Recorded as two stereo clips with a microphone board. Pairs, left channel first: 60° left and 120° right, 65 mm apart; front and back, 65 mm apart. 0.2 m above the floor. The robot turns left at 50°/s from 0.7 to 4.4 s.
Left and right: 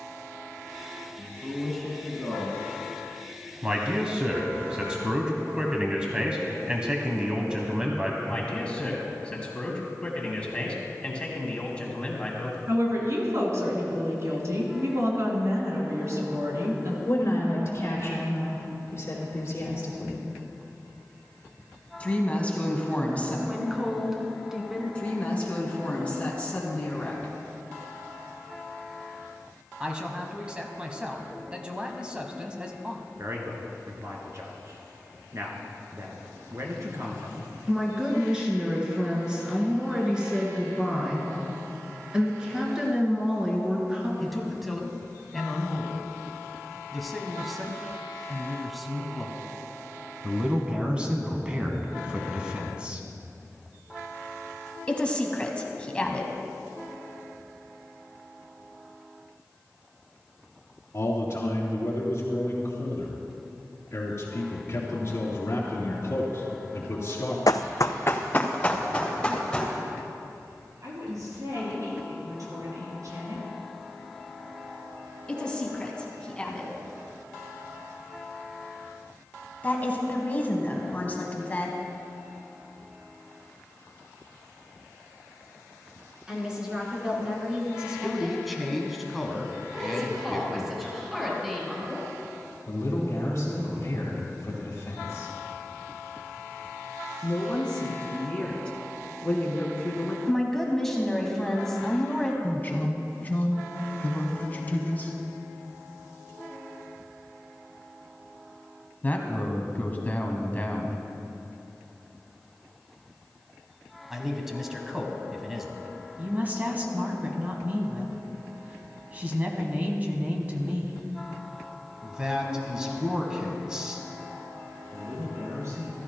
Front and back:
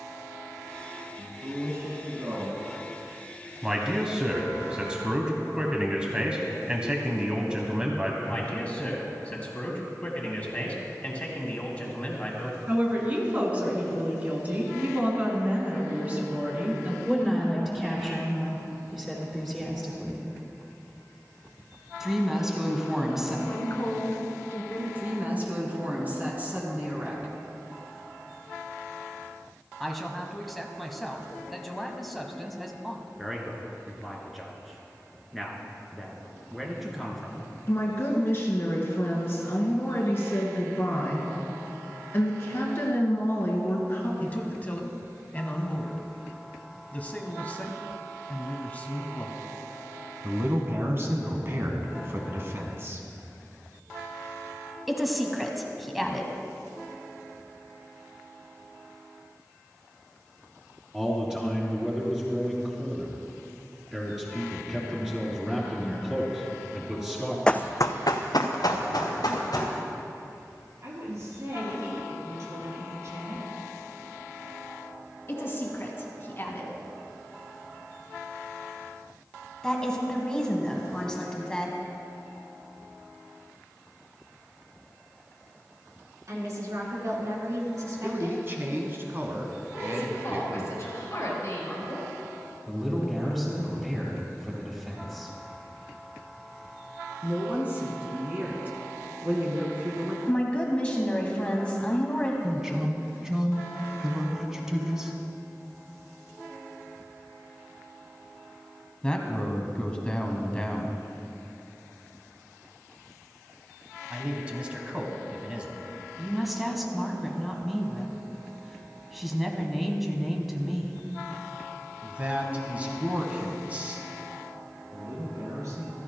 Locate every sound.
1.2 s a man speaking: 175° left, 2 m; by 2.6 s 105° left, 2 m
3.6 s a man speaking: 115° right, 1.0 m; by 8.2 s 150° right, 1.0 m
8.3 s a man speaking: 25° left, 1.7 m
12.7 s a woman speaking: 120° right, 2 m
17.1 s a woman speaking: 95° left, 3.5 m
22.0 s a woman speaking: 105° left, 1.5 m
23.5 s a woman speaking: 40° right, 1.5 m
24.9 s a woman speaking: 125° left, 2 m
29.8 s a man speaking: 85° right, 1.0 m
33.2 s a man speaking: 90° right, 2 m
37.7 s a woman speaking: 45° right, 2.5 m
44.2 s a man speaking: 30° right, 1.0 m
50.2 s a man speaking: 175° left, 1.4 m
54.9 s a woman speaking: 95° left, 1.0 m
60.9 s a man speaking: 100° left, 3 m
67.5 s running footsteps: 80° left, 0.5 m; by 69.7 s 20° right, 3 m
70.8 s a woman speaking: 140° right, 4 m
75.3 s a woman speaking: 5° right, 1.8 m
79.6 s a woman speaking: 70° left, 1.5 m
86.3 s a woman speaking: 165° left, 2.5 m
88.0 s a man speaking: 150° left, 1.4 m
89.7 s a woman speaking: 40° right, 4.5 m
92.7 s a man speaking: 95° left, 4 m
97.2 s a woman speaking: 125° left, 1.6 m
100.3 s a woman speaking: 10° right, 1.0 m
102.4 s a man speaking: 105° left, 1.4 m
109.0 s a man speaking: 60° left, 1.0 m
114.1 s a man speaking: 165° left, 1.1 m
116.2 s a woman speaking: 95° right, 1.2 m
122.0 s a man speaking: straight behind, 1.3 m
124.9 s a man speaking: 155° right, 3 m